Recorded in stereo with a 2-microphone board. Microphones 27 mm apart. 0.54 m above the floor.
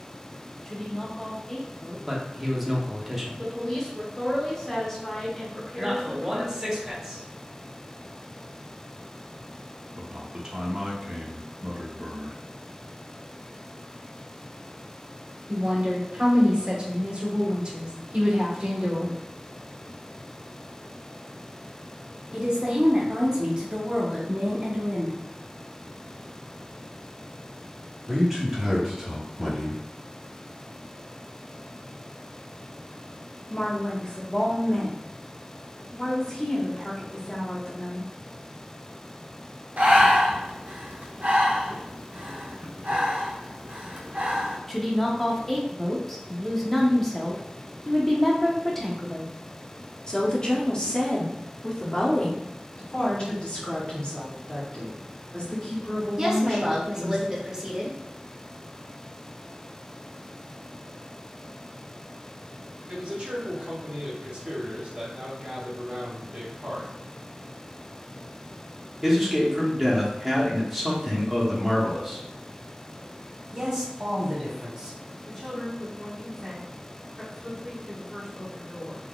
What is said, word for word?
Should he not call me? But he was no politician. The police were thoroughly satisfied and prepared. Not for one and sixpence. About the time I came, muttered Bernard. He wondered how many such miserable winters he would have to endure. It is the hand that binds me to the world of men and women. Are you too tired to talk, my dear? Marlanx of all men. Why was he in the park at this hour of the night? Should he knock off eight boats and lose none himself, he would be member of a tankerboat. So the journal said, with the Bowie. Defarge had described himself that day as the keeper of a Yes, my love, Miss Elizabeth proceeded. It was a cheerful company of conspirators that now gathered around the big park. His escape from death had in it something of the marvelous. Yes, all the difference. The children, with one consent, crept swiftly through the first open door.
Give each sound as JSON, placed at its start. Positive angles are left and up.
{"t": 0.6, "sound": "a woman speaking", "side_deg": 10, "distance_m": 0.6}
{"t": 2.1, "sound": "a man speaking", "side_deg": -5, "distance_m": 0.6}
{"t": 3.4, "sound": "a woman speaking", "side_deg": 10, "distance_m": 1.1}
{"t": 5.8, "sound": "a man speaking", "side_deg": -30, "distance_m": 1.5}
{"t": 10.0, "sound": "a man speaking", "side_deg": -25, "distance_m": 0.6}
{"t": 15.5, "sound": "a woman speaking", "side_deg": -35, "distance_m": 1.2}
{"t": 22.3, "sound": "a woman speaking", "side_deg": -25, "distance_m": 0.7}
{"t": 28.1, "sound": "a man speaking", "side_deg": -15, "distance_m": 1.3}
{"t": 33.5, "sound": "a woman speaking", "side_deg": 25, "distance_m": 0.8}
{"t": 39.8, "sound": "breathing", "side_deg": -60, "distance_m": 0.6}
{"t": 44.7, "sound": "a woman speaking", "side_deg": 5, "distance_m": 0.7}
{"t": 50.1, "sound": "a woman speaking", "side_deg": 30, "distance_m": 0.8}
{"t": 52.8, "sound": "a woman speaking", "side_deg": 45, "distance_m": 1.5}
{"t": 56.2, "sound": "a woman speaking", "side_deg": -25, "distance_m": 1.1}
{"t": 62.9, "sound": "a man speaking", "side_deg": -40, "distance_m": 1.5}
{"t": 69.0, "sound": "a man speaking", "side_deg": -10, "distance_m": 1.0}
{"t": 73.5, "sound": "a man speaking", "side_deg": -25, "distance_m": 1.3}
{"t": 75.2, "sound": "a woman speaking", "side_deg": 15, "distance_m": 1.7}